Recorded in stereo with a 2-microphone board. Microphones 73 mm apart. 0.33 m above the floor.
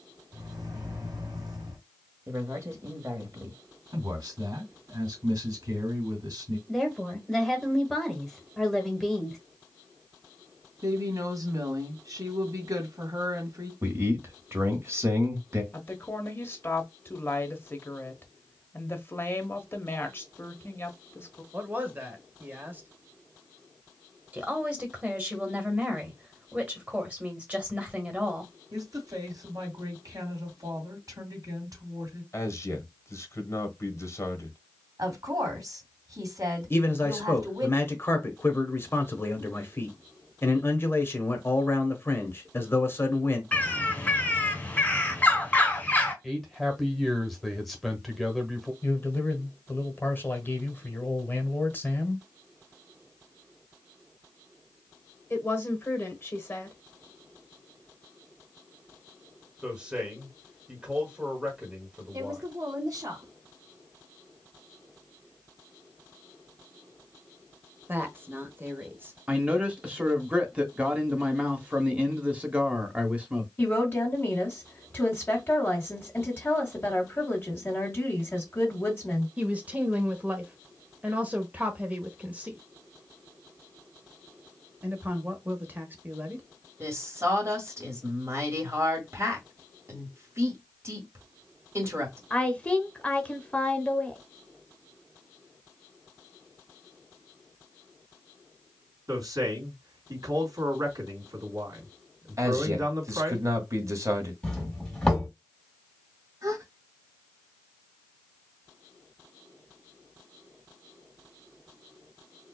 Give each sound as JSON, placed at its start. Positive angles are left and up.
{"t": 0.3, "sound": "a microwave", "side_deg": -65, "distance_m": 2.5}
{"t": 2.3, "sound": "a man speaking", "side_deg": -45, "distance_m": 1.2}
{"t": 3.9, "sound": "a man speaking", "side_deg": -60, "distance_m": 2.5}
{"t": 6.7, "sound": "a woman speaking", "side_deg": 0, "distance_m": 1.3}
{"t": 10.8, "sound": "a woman speaking", "side_deg": -55, "distance_m": 1.7}
{"t": 13.8, "sound": "a man speaking", "side_deg": -40, "distance_m": 1.3}
{"t": 15.7, "sound": "a woman speaking", "side_deg": 30, "distance_m": 1.0}
{"t": 21.5, "sound": "a man speaking", "side_deg": -25, "distance_m": 1.2}
{"t": 24.3, "sound": "a woman speaking", "side_deg": -20, "distance_m": 1.7}
{"t": 28.7, "sound": "a woman speaking", "side_deg": -60, "distance_m": 2.5}
{"t": 32.3, "sound": "a man speaking", "side_deg": 45, "distance_m": 1.3}
{"t": 35.0, "sound": "a woman speaking", "side_deg": -55, "distance_m": 2.5}
{"t": 36.7, "sound": "a man speaking", "side_deg": 35, "distance_m": 1.1}
{"t": 43.5, "sound": "a bird", "side_deg": 20, "distance_m": 1.3}
{"t": 46.2, "sound": "a man speaking", "side_deg": 0, "distance_m": 1.2}
{"t": 48.8, "sound": "a man speaking", "side_deg": 30, "distance_m": 1.2}
{"t": 55.3, "sound": "a woman speaking", "side_deg": 35, "distance_m": 1.4}
{"t": 59.6, "sound": "a man speaking", "side_deg": -10, "distance_m": 1.6}
{"t": 62.1, "sound": "a woman speaking", "side_deg": -55, "distance_m": 2.0}
{"t": 67.9, "sound": "a woman speaking", "side_deg": -30, "distance_m": 1.0}
{"t": 69.3, "sound": "a man speaking", "side_deg": -20, "distance_m": 0.9}
{"t": 73.6, "sound": "a woman speaking", "side_deg": 35, "distance_m": 2.0}
{"t": 79.4, "sound": "a woman speaking", "side_deg": -20, "distance_m": 0.9}
{"t": 84.8, "sound": "a man speaking", "side_deg": -30, "distance_m": 1.0}
{"t": 86.8, "sound": "a woman speaking", "side_deg": -40, "distance_m": 1.6}
{"t": 92.3, "sound": "a woman speaking", "side_deg": 15, "distance_m": 0.8}
{"t": 99.1, "sound": "a man speaking", "side_deg": -60, "distance_m": 2.5}
{"t": 102.4, "sound": "a man speaking", "side_deg": -50, "distance_m": 1.4}
{"t": 104.4, "sound": "a doorbell", "side_deg": 10, "distance_m": 2.5}
{"t": 106.4, "sound": "a gasp", "side_deg": -50, "distance_m": 1.5}